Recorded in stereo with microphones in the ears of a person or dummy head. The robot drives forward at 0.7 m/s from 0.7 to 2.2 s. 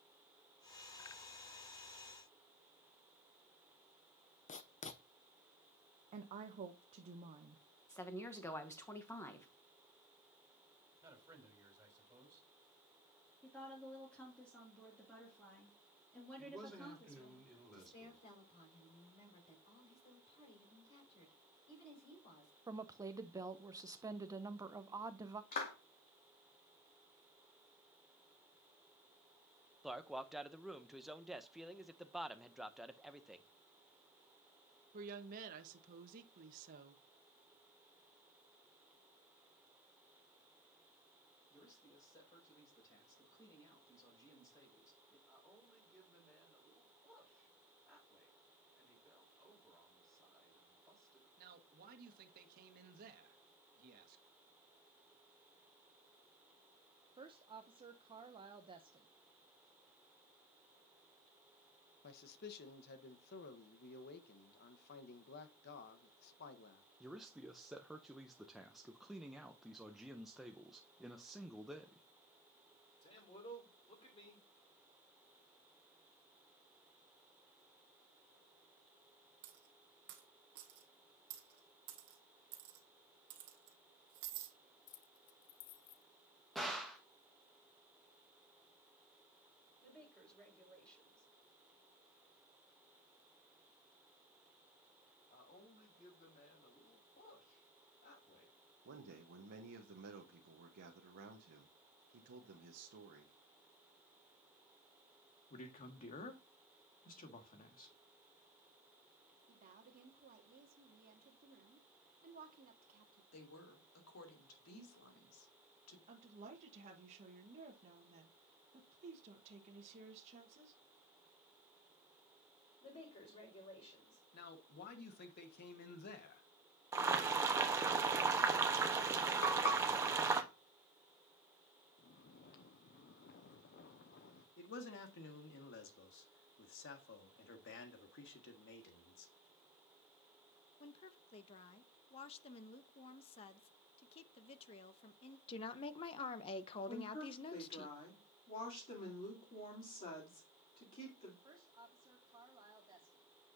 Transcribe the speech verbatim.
And I hope to do mine. Seven years ago, I was twenty-five. Not a friend of yours, I suppose. He thought of the little compass on board the Butterfly and wondered if a compass would. Despair fell upon him and he remembered that all his little party had been captured, even as he was. From a plated belt were suspended a number of odd devices. Clark walked out of the room to his own desk, feeling as if the bottom had dropped out of everything. For young men, I suppose, equally so. Eurystheus set Hercules the task of cleaning out these Augean stables. If I only give the man a little push that way, and he fell over on the side and busted. Now, why do you think they came in there? He asked. First Officer Carlisle Beston. My suspicions had been thoroughly reawakened on finding Black Dog at the spyglass. Eurystheus set Hercules the task of cleaning out these Augean stables in a single day. Sam Woodall, look at me. The Baker's regulations. Only give the man a little push that way. One day, when many of the meadow people were gathered around him, he told them his story. Would you come nearer, Mister Buffiness? He bowed again politely as he re-entered the room, and walking up to Captain... They were, according to these lines, to... I'm delighted to have you show your nerve now and then, but please don't take any serious chances. The Baker's regulations. Now, why do you think they came in there? It was an afternoon in Lesbos, with Sappho and her band of appreciative maidens. When perfectly dry, wash them in lukewarm suds to keep the vitriol from in... Do not make my arm ache holding out these nose teeth. Dry, wash them in lukewarm suds to keep the... First Officer Carlisle Beston.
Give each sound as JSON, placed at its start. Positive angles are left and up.
{"t": 4.5, "sound": "writing", "side_deg": 40, "distance_m": 0.5}
{"t": 6.1, "sound": "a woman speaking", "side_deg": -35, "distance_m": 0.6}
{"t": 7.9, "sound": "a woman speaking", "side_deg": 15, "distance_m": 1.0}
{"t": 11.0, "sound": "a man speaking", "side_deg": -15, "distance_m": 3.5}
{"t": 13.4, "sound": "a woman speaking", "side_deg": 5, "distance_m": 2.0}
{"t": 16.4, "sound": "a man speaking", "side_deg": 0, "distance_m": 4.0}
{"t": 17.7, "sound": "a woman speaking", "side_deg": 45, "distance_m": 5.0}
{"t": 22.7, "sound": "a woman speaking", "side_deg": -15, "distance_m": 0.7}
{"t": 25.5, "sound": "a clap", "side_deg": 50, "distance_m": 2.0}
{"t": 29.8, "sound": "a man speaking", "side_deg": 0, "distance_m": 0.6}
{"t": 34.9, "sound": "a woman speaking", "side_deg": -50, "distance_m": 1.1}
{"t": 41.5, "sound": "a man speaking", "side_deg": 20, "distance_m": 5.5}
{"t": 45.3, "sound": "a man speaking", "side_deg": 0, "distance_m": 5.0}
{"t": 51.4, "sound": "a man speaking", "side_deg": -50, "distance_m": 1.5}
{"t": 57.2, "sound": "a woman speaking", "side_deg": -25, "distance_m": 0.5}
{"t": 62.0, "sound": "a man speaking", "side_deg": 55, "distance_m": 1.1}
{"t": 67.0, "sound": "a man speaking", "side_deg": 0, "distance_m": 0.6}
{"t": 73.0, "sound": "a man speaking", "side_deg": 35, "distance_m": 3.0}
{"t": 79.4, "sound": "a dropped coin", "side_deg": -55, "distance_m": 1.4}
{"t": 84.9, "sound": "keys jangling", "side_deg": 50, "distance_m": 0.6}
{"t": 86.5, "sound": "a gunshot", "side_deg": 0, "distance_m": 1.4}
{"t": 89.8, "sound": "a woman speaking", "side_deg": 5, "distance_m": 5.5}
{"t": 95.3, "sound": "a man speaking", "side_deg": 40, "distance_m": 6.0}
{"t": 98.8, "sound": "a man speaking", "side_deg": -50, "distance_m": 1.0}
{"t": 105.5, "sound": "a man speaking", "side_deg": 45, "distance_m": 1.6}
{"t": 109.5, "sound": "a woman speaking", "side_deg": -45, "distance_m": 1.7}
{"t": 113.3, "sound": "a woman speaking", "side_deg": 80, "distance_m": 2.5}
{"t": 116.1, "sound": "a woman speaking", "side_deg": -40, "distance_m": 1.3}
{"t": 122.8, "sound": "a woman speaking", "side_deg": 35, "distance_m": 4.0}
{"t": 124.3, "sound": "a man speaking", "side_deg": 55, "distance_m": 1.4}
{"t": 126.9, "sound": "boiling", "side_deg": -15, "distance_m": 0.9}
{"t": 129.4, "sound": "frying", "side_deg": 75, "distance_m": 2.5}
{"t": 132.0, "sound": "snoring", "side_deg": 50, "distance_m": 1.0}
{"t": 134.6, "sound": "a man speaking", "side_deg": 60, "distance_m": 1.5}
{"t": 140.8, "sound": "a woman speaking", "side_deg": 30, "distance_m": 0.8}
{"t": 145.5, "sound": "a woman speaking", "side_deg": 30, "distance_m": 0.8}
{"t": 146.9, "sound": "a woman speaking", "side_deg": 40, "distance_m": 3.5}
{"t": 151.4, "sound": "a woman speaking", "side_deg": -20, "distance_m": 2.0}